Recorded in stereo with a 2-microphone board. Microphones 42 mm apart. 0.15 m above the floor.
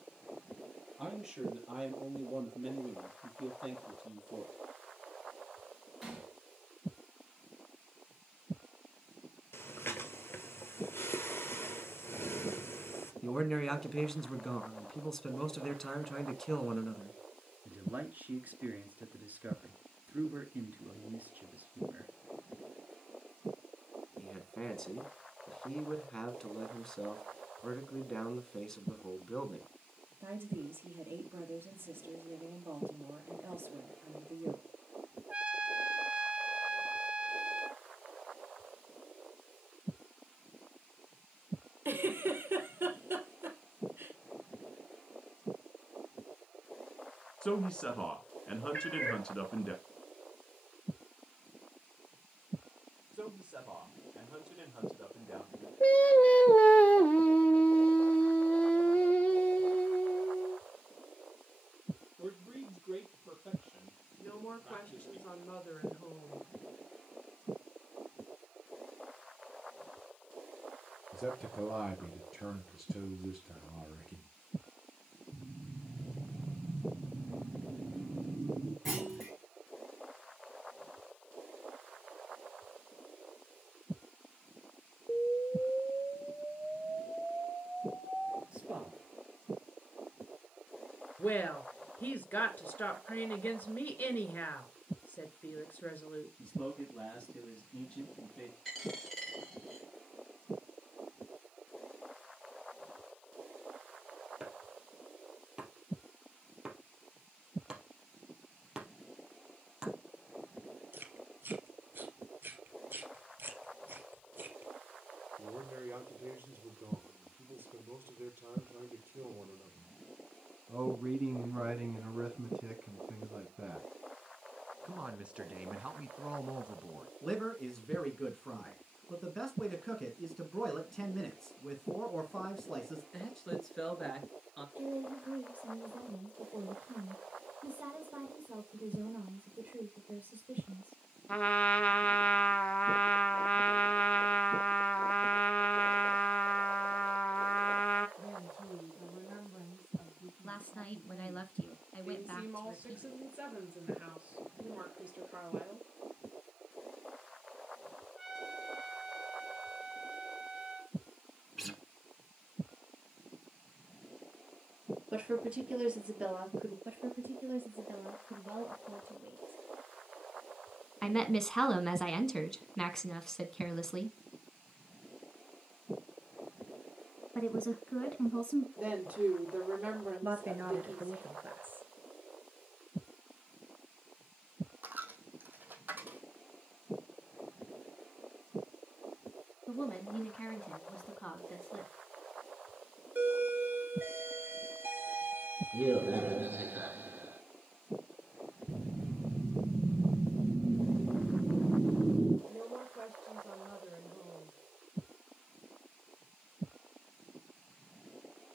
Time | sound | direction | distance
1.0 | a man speaking | 10° right (ahead or behind) | 4 m
6.0 | a gunshot | 5° right (ahead or behind) | 5 m
9.5 | breathing | 65° left (ahead or behind) | 1.2 m
13.2 | a man speaking | 10° left (ahead or behind) | 1.3 m
17.6 | a man speaking | 45° right (ahead or behind) | 2 m
24.2 | a man speaking | 10° left (ahead or behind) | 1.6 m
30.2 | a woman speaking | 70° right (ahead or behind) | 3 m
35.3 | a trumpet | 30° right (ahead or behind) | 0.5 m
41.9 | a giggle | 70° right (ahead or behind) | 3 m
47.4 | a man speaking | 20° left (ahead or behind) | 1.7 m
48.7 | a cat meowing | 45° left (ahead or behind) | 1.2 m
53.1 | a man speaking | 20° right (ahead or behind) | 4.5 m
55.8 | singing | 35° left (ahead or behind) | 1.2 m
62.2 | a man speaking | 5° left (ahead or behind) | 4 m
64.2 | a woman speaking | 35° left (ahead or behind) | 1.7 m
71.1 | a man speaking | 5° right (ahead or behind) | 2.5 m
75.3 | a whoosh | 50° right (ahead or behind) | 3 m
78.8 | a clunk | 5° left (ahead or behind) | 5.5 m
85.1 | an explosion | 35° left (ahead or behind) | 1.3 m
88.5 | a man speaking | 25° right (ahead or behind) | 3.5 m
91.2 | a woman speaking | 45° left (ahead or behind) | 1.8 m
96.4 | a man speaking | 30° left (ahead or behind) | 5 m
98.7 | a dropped coin | 10° left (ahead or behind) | 5 m
104.4 | chopping | 15° right (ahead or behind) | 3 m
110.9 | chewing | 60° right (ahead or behind) | 3 m
115.4 | a man speaking | 60° right (ahead or behind) | 3 m
120.7 | a man speaking | 20° right (ahead or behind) | 1.3 m
124.8 | a man speaking | 30° right (ahead or behind) | 1.3 m
127.2 | a man speaking | 10° left (ahead or behind) | 1.7 m
133.1 | a man speaking | 15° left (ahead or behind) | 2.5 m
134.8 | a woman speaking | 45° right (ahead or behind) | 2 m
141.3 | a trumpet | 30° left (ahead or behind) | 0.6 m
148.2 | a woman speaking | centre (ahead or behind) | 6 m
150.4 | a woman speaking | 35° left (ahead or behind) | 1.4 m
152.1 | a woman speaking | 30° right (ahead or behind) | 3 m
158.2 | a trumpet | 5° right (ahead or behind) | 1.4 m
161.6 | a guitar | centre (ahead or behind) | 1.2 m
165.1 | a woman speaking | 25° right (ahead or behind) | 3 m
166.8 | a woman speaking | 60° right (ahead or behind) | 3 m
171.0 | a woman speaking | 10° left (ahead or behind) | 1.3 m
177.3 | a woman speaking | 25° left (ahead or behind) | 1.2 m
178.8 | a woman speaking | 30° right (ahead or behind) | 4 m
180.2 | a woman speaking | 50° right (ahead or behind) | 3 m
184.8 | a dropped coin | 50° right (ahead or behind) | 1.2 m
189.7 | a woman speaking | 20° left (ahead or behind) | 1.5 m
193.2 | a doorbell | 55° right (ahead or behind) | 2.5 m
198.7 | a whoosh | 15° right (ahead or behind) | 1.0 m
202.5 | a woman speaking | centre (ahead or behind) | 5.5 m